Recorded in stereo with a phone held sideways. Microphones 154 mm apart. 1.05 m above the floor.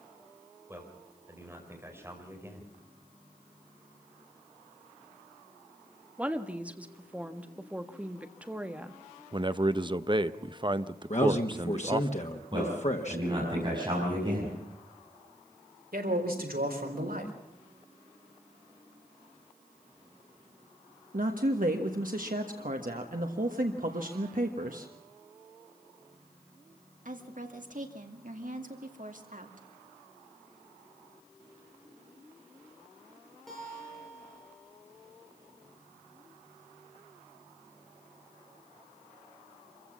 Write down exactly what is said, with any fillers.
Well, I do not think I shall be again. One of these was performed before Queen Victoria. Whenever it is obeyed, we find that the rousing before sundown, well, fresh. I do not think I shall be again. Yet always to draw from the light. Not too late with Missus Shat's cards out and the whole thing published in the papers. As the breath is taken, your hands will be forced out.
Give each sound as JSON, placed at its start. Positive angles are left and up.
{"t": 0.7, "sound": "a man speaking", "side_deg": -15, "distance_m": 5.0}
{"t": 6.2, "sound": "a woman speaking", "side_deg": -10, "distance_m": 1.5}
{"t": 9.3, "sound": "a man speaking", "side_deg": -30, "distance_m": 0.8}
{"t": 11.1, "sound": "a man speaking", "side_deg": 50, "distance_m": 1.3}
{"t": 12.5, "sound": "a man speaking", "side_deg": -30, "distance_m": 6.0}
{"t": 15.9, "sound": "a man speaking", "side_deg": -75, "distance_m": 4.0}
{"t": 21.1, "sound": "a woman speaking", "side_deg": -65, "distance_m": 1.5}
{"t": 27.1, "sound": "a woman speaking", "side_deg": -60, "distance_m": 2.5}
{"t": 33.5, "sound": "a guitar", "side_deg": 0, "distance_m": 8.0}